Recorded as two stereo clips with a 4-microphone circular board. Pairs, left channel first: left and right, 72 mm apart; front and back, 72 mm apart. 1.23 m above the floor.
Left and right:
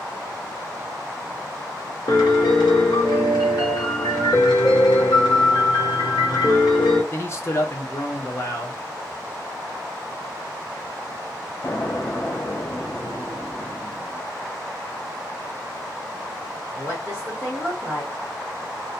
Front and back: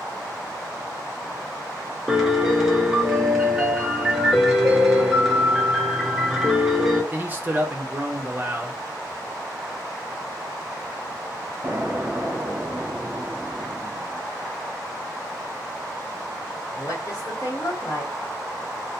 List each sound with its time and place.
2.1 s a piano: 90° left, 0.8 m
7.1 s a man speaking: 125° left, 0.7 m
11.6 s an explosion: 115° left, 0.5 m
16.8 s a woman speaking: 45° left, 1.1 m